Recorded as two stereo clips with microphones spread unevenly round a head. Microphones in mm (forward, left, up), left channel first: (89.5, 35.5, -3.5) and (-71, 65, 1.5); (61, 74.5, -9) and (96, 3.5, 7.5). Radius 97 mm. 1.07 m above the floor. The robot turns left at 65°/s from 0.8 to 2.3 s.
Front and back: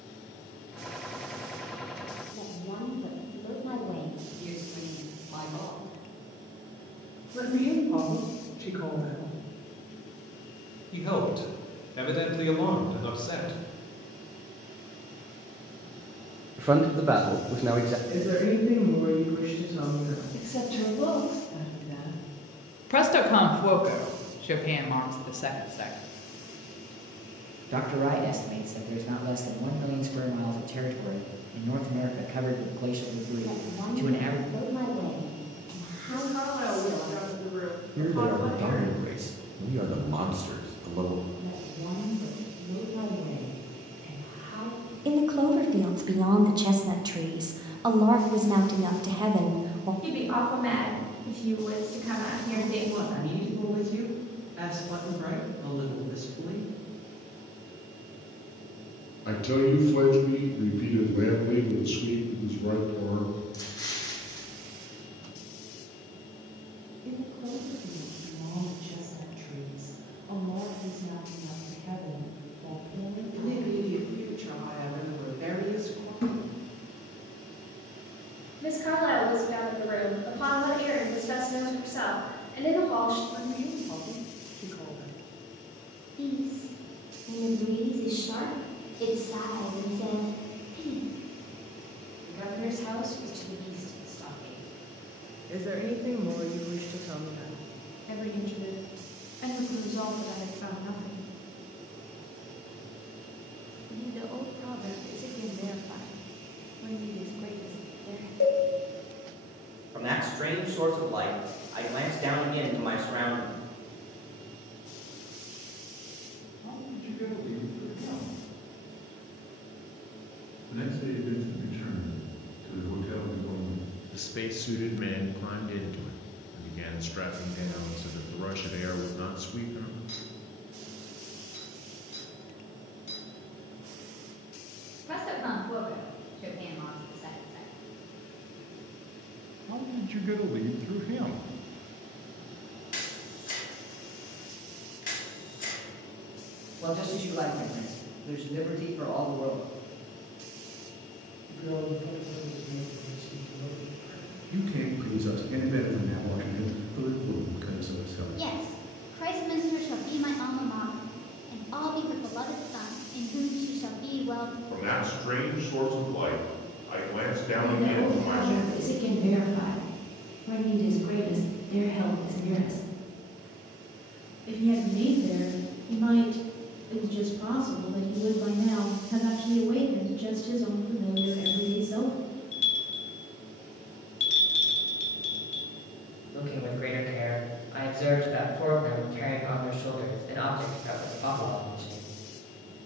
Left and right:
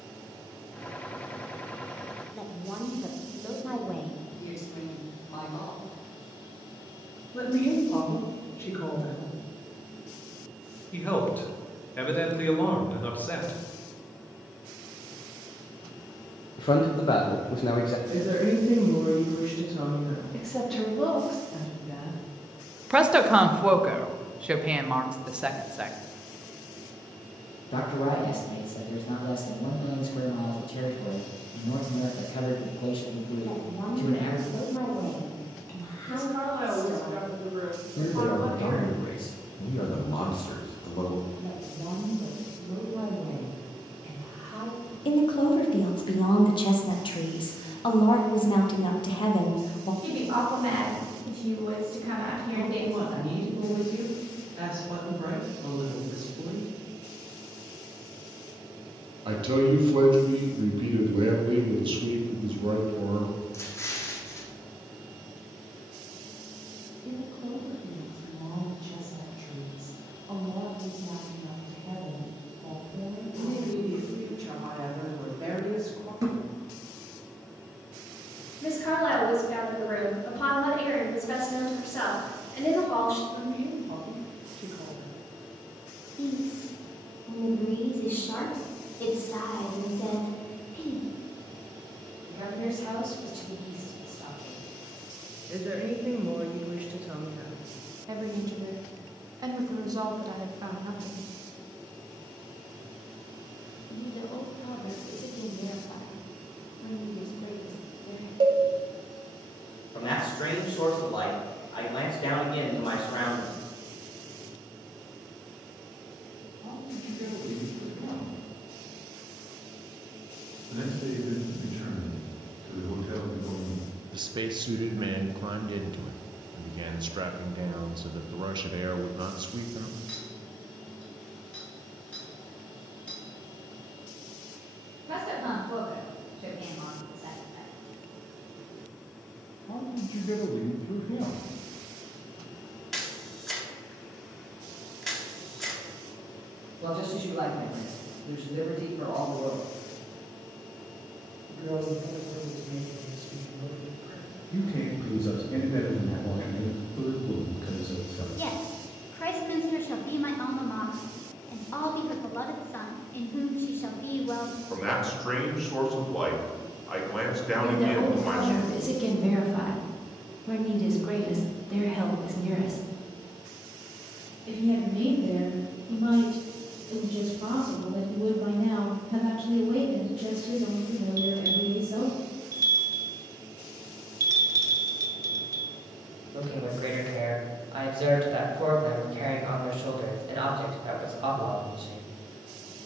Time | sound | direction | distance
2.3 | a woman speaking | 30° left | 1.1 m
4.4 | a man speaking | 70° left | 1.9 m
7.3 | a woman speaking | 60° left | 2 m
10.9 | a man speaking | 50° left | 1.4 m
16.6 | a man speaking | 95° left | 0.6 m
18.1 | a woman speaking | 115° right | 3 m
20.3 | a woman speaking | 35° left | 1.0 m
22.9 | a woman speaking | 20° left | 0.7 m
27.7 | a man speaking | 130° left | 0.7 m
33.4 | a woman speaking | 65° left | 1.5 m
36.1 | a woman speaking | 45° right | 2.5 m
38.0 | a man speaking | 115° left | 0.6 m
41.4 | a woman speaking | 140° right | 1.6 m
45.0 | a woman speaking | 105° left | 1.0 m
50.0 | a woman speaking | 105° right | 1.6 m
52.5 | a woman speaking | 110° right | 2 m
59.2 | a man speaking | 55° right | 1.3 m
63.5 | an explosion | 60° left | 1.3 m
67.0 | a woman speaking | 135° right | 1.0 m
73.3 | a woman speaking | 135° right | 1.6 m
76.2 | a thud | 35° right | 2.5 m
78.6 | a woman speaking | 60° left | 2.5 m
83.3 | a woman speaking | 90° right | 0.8 m
86.2 | a woman speaking | 55° left | 2 m
92.3 | a woman speaking | 100° right | 3 m
95.5 | a woman speaking | 140° right | 0.5 m
98.1 | a woman speaking | 25° right | 1.0 m
103.9 | a woman speaking | 90° left | 1.3 m
108.4 | a cowbell | 50° right | 1.0 m
109.9 | a man speaking | 100° left | 2.5 m
116.6 | a man speaking | 50° right | 3 m
120.7 | a man speaking | 60° right | 2.5 m
124.1 | a man speaking | 35° right | 0.6 m
130.1 | a clink | 40° left | 2.5 m
135.1 | a woman speaking | 95° right | 0.9 m
139.7 | a man speaking | 155° left | 0.7 m
142.9 | a camera shutter | 30° left | 1.4 m
146.8 | a man speaking | 105° right | 1.5 m
151.5 | a man speaking | 30° right | 2 m
154.5 | a man speaking | 170° right | 1.3 m
158.4 | a woman speaking | 55° left | 1.4 m
164.7 | a man speaking | 30° left | 2 m
167.5 | a woman speaking | 25° left | 1.7 m
174.5 | a woman speaking | 110° right | 1.7 m
181.2 | a bell | 55° right | 0.7 m
186.3 | a man speaking | 55° right | 1.5 m